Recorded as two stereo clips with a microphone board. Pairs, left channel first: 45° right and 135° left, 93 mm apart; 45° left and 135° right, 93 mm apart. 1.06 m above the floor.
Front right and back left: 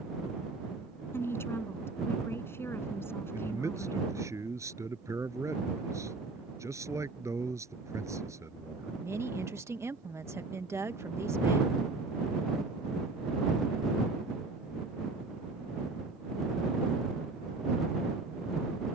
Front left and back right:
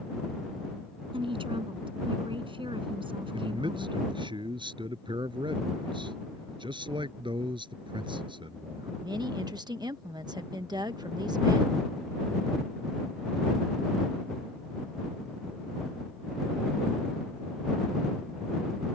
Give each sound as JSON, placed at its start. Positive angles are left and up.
{"t": 1.1, "sound": "a woman speaking", "azimuth_deg": -110}
{"t": 3.3, "sound": "a man speaking", "azimuth_deg": -165}
{"t": 9.0, "sound": "a woman speaking", "azimuth_deg": -170}